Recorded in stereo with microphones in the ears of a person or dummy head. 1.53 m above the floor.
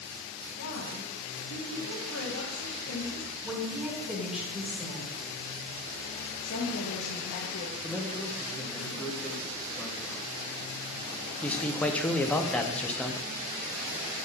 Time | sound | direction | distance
0.6 | a woman speaking | 80° left | 1.6 m
3.4 | a woman speaking | 5° left (ahead or behind) | 1.5 m
6.4 | a woman speaking | 70° left (ahead or behind) | 0.8 m
7.8 | a man speaking | 15° left (ahead or behind) | 0.8 m
11.4 | a man speaking | 10° left (ahead or behind) | 0.6 m